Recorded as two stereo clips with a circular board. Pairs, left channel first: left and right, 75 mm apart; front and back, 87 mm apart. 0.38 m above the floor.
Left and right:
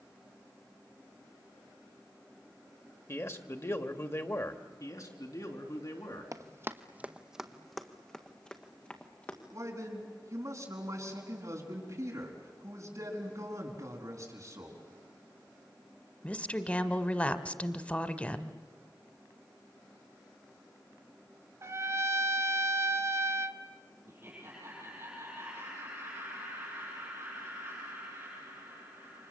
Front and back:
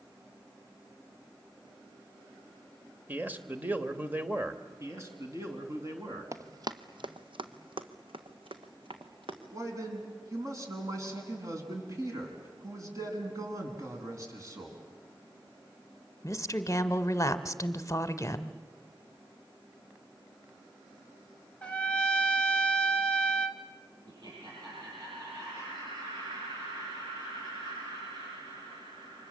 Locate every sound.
3.1 s a man speaking: 120° left, 1.4 m
4.8 s a man speaking: 125° left, 3.5 m
6.3 s running footsteps: 125° right, 1.0 m; by 9.4 s 160° left, 2.5 m
9.5 s a man speaking: 130° right, 5 m
16.2 s a woman speaking: 25° left, 1.1 m
21.6 s a trumpet: 70° right, 1.1 m
24.1 s laughter: 145° right, 10 m